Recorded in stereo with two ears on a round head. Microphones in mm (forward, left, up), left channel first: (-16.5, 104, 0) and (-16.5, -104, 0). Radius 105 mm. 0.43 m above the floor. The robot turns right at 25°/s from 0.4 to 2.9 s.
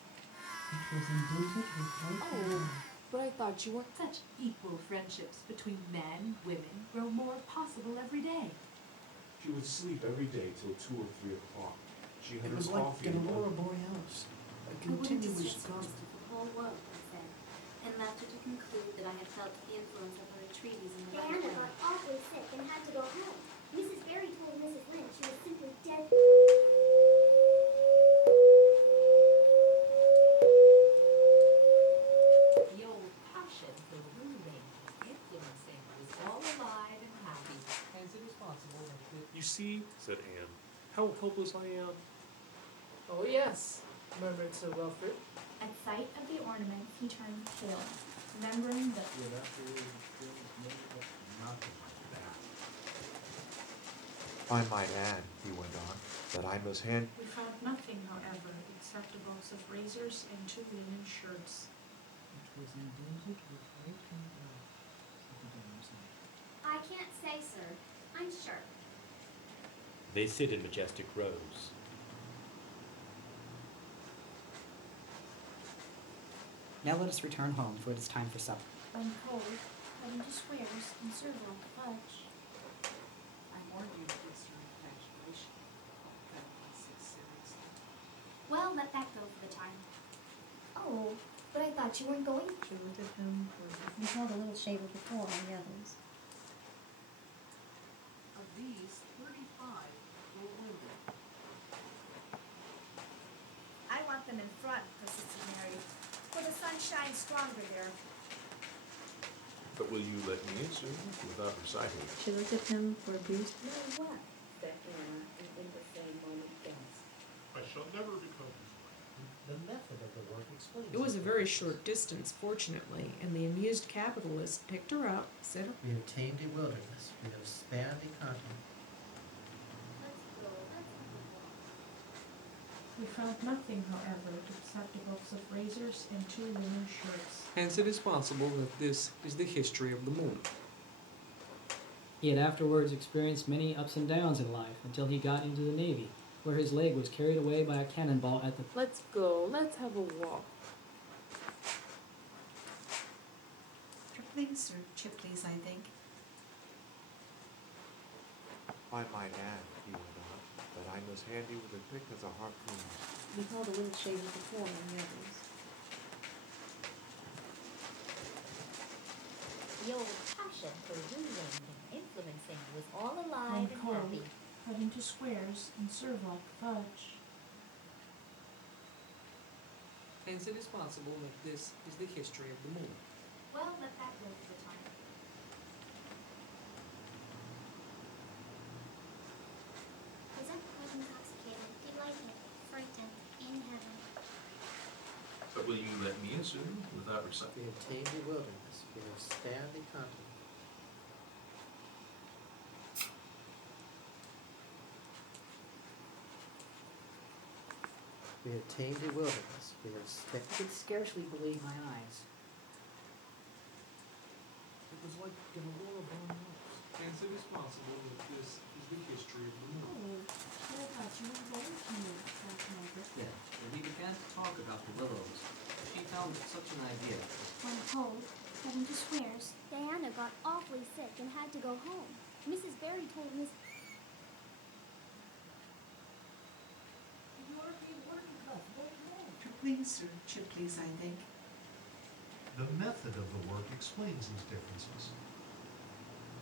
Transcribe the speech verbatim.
It was indented with white oh, but I thought you weren't. Such equal friendships between men and women grow more possible every day. She would sleep every day till two or three o'clock. She had her coffee. It was like an aurora borealis, a continuous constant. The whole world, I said, and left her to conclude that I had felt the influence of her entreaties in the right way. Diana got awfully sick and had to go home. Missus Berry told Missus Lynn she was simply dead. The old passion for ruling, influencing was all alive and happy. And is it responsible that... You see, said Anne, how helpless I am. Oh yes, murmured Sir Wilfrid. At sight of the ornaments, he turned pale, remembering that... Yeah, that really nothing like that. I might add, he went on, that I must hand... We found nothing, however, except a box of razors and two linen shirts. It was indented with white and black, said the damsel. I can't say, sir. I'm sure. They sit in majestic rows. Now let us return home, for it is time for supper. I'm cold, having to swears, and serve on fudge. I warned you against your infatuation. Well, let that go for the time. Oh, but I thought you weren't going. She looked at him for you held a little shaver before on the others. Of these, thirty-five were women. I want them in front, persisted Mary. For the sun shines stronger there. But will you let me answer without reciting? She looked at him for a brief. No, what? said Anna, and in the same moment gasped. I shall never become his wife. The method of the work explains. It was a very short distance, fortunately, and the amused capitalist picked her up, said her. We have tamed a wilderness. We have spanned a continent. Let's go. Let's go. We found nothing, however, except a box of razors and two linen shirts. Hence it is possible that this is the history of the moon. He had afterwards experienced many ups and downs in life until he got into the Navy, where his leg was carried away by a cannonball at the... Let's go. Let's have a walk. Triplings or Chipleys, I think. I might add, he went on, that I'm as handy with a pick as a harpoon. We called a little shady before on the others. The old passion for ruling and influencing was all alive and cold, happy. Cut into squares and serve like fudge. Hence it is possible that this is the history of the moon. Well, let that go for the time. Present was intoxicated, delighted, frightened, in heaven. But will you let me answer without reciting? We have tamed the wilderness, we have spanned the continent. We have tamed the wilderness, we have spanned... I could scarcely believe my eyes. It was like an aurora borealis. Hence it is possible that this is the history of the moon. Oh, but I thought you were going to me, Margaret. Yeah, when we began to talk about the willows, she found such an idea. When cold, having to swears, Diana got awfully sick and had to go home. Missus Berry told Miss... Triplings or Chipleys, I think. The method of the work explains these differences.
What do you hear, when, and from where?
0.7 s a woman speaking: 140° left, 2.5 m; by 2.9 s 165° right, 2.5 m
2.2 s a woman speaking: 10° right (ahead or behind), 1.2 m; by 3.9 s 20° right (ahead or behind), 1.2 m
4.0 s a woman speaking: 75° right (ahead or behind), 3.5 m
9.4 s a man speaking: 30° right (ahead or behind), 2 m
12.4 s a man speaking: 35° right (ahead or behind), 1.9 m
14.9 s a woman speaking: 75° right (ahead or behind), 4 m
21.1 s a woman speaking: 30° right (ahead or behind), 1.8 m
26.1 s an alarm: 30° right (ahead or behind), 1.3 m
32.7 s a woman speaking: 55° right (ahead or behind), 4 m
37.9 s a man speaking: 25° right (ahead or behind), 2.5 m
39.3 s a man speaking: 40° right (ahead or behind), 1.0 m
43.1 s a woman speaking: 20° right (ahead or behind), 2.0 m
45.6 s a woman speaking: 60° right (ahead or behind), 3.5 m
49.1 s a man speaking: 80° right, 4 m
51.2 s a man speaking: 75° right (ahead or behind), 4.5 m
54.5 s a man speaking: 15° left (ahead or behind), 0.7 m
57.2 s a woman speaking: 55° right (ahead or behind), 4 m
62.3 s a woman speaking: 45° right (ahead or behind), 4 m
66.6 s a woman speaking: 50° right (ahead or behind), 3 m
70.1 s a man speaking: 25° left (ahead or behind), 0.8 m
76.8 s a man speaking: 25° right (ahead or behind), 0.9 m
78.9 s a woman speaking: 45° right (ahead or behind), 2 m
83.5 s a woman speaking: 65° right (ahead or behind), 3.5 m
88.5 s a woman speaking: 55° right (ahead or behind), 3 m
90.8 s a woman speaking: 40° right (ahead or behind), 2.5 m
92.6 s a woman speaking: 40° right (ahead or behind), 1.6 m
94.0 s a woman speaking: 10° right (ahead or behind), 2.5 m
98.3 s a woman speaking: 75° right (ahead or behind), 3.5 m
103.9 s a woman speaking: 45° right (ahead or behind), 1.9 m
109.8 s a man speaking: 15° right (ahead or behind), 1.2 m
112.2 s a woman speaking: 40° right (ahead or behind), 1.2 m
113.6 s a woman speaking: 15° right (ahead or behind), 1.9 m
117.5 s a man speaking: 65° right (ahead or behind), 4 m
119.4 s a man speaking: 25° right (ahead or behind), 2 m
120.9 s a woman speaking: 35° left (ahead or behind), 0.9 m
125.8 s a man speaking: 55° right (ahead or behind), 2 m
130.0 s a woman speaking: 55° right (ahead or behind), 2.5 m
133.0 s a woman speaking: 60° right (ahead or behind), 2 m
137.6 s a man speaking: 35° right (ahead or behind), 1.1 m
142.2 s a man speaking: 20° left (ahead or behind), 1.1 m
148.8 s a woman speaking: 10° right (ahead or behind), 0.9 m
154.1 s a woman speaking: 65° right (ahead or behind), 2.5 m
158.9 s a man speaking: 10° right (ahead or behind), 1.0 m
163.3 s a woman speaking: 25° right (ahead or behind), 0.9 m
169.8 s a woman speaking: 10° right (ahead or behind), 1.1 m
173.5 s a woman speaking: 70° right (ahead or behind), 4.5 m
180.3 s a man speaking: 40° right (ahead or behind), 1.7 m
183.5 s a woman speaking: 55° right (ahead or behind), 4 m
190.3 s a woman speaking: 55° right (ahead or behind), 1.9 m
195.6 s a man speaking: 55° right (ahead or behind), 3.5 m
197.6 s a man speaking: 20° right (ahead or behind), 1.3 m
202.9 s a thud: 35° right (ahead or behind), 2.5 m
208.4 s a man speaking: 15° left (ahead or behind), 0.7 m
210.5 s a man speaking: 20° right (ahead or behind), 1.2 m
214.9 s a man speaking: 10° right (ahead or behind), 1.2 m
217.0 s a man speaking: 60° right (ahead or behind), 4 m
219.8 s a woman speaking: 50° right (ahead or behind), 4.5 m
223.2 s a man speaking: 60° right (ahead or behind), 3 m
227.6 s a woman speaking: 60° right (ahead or behind), 3 m
229.7 s a woman speaking: 20° right (ahead or behind), 0.7 m
233.6 s a squeak: 80° right, 3.5 m
237.4 s a man speaking: 45° right (ahead or behind), 4 m
239.4 s a woman speaking: 50° right (ahead or behind), 4 m
242.5 s a man speaking: 75° right (ahead or behind), 5 m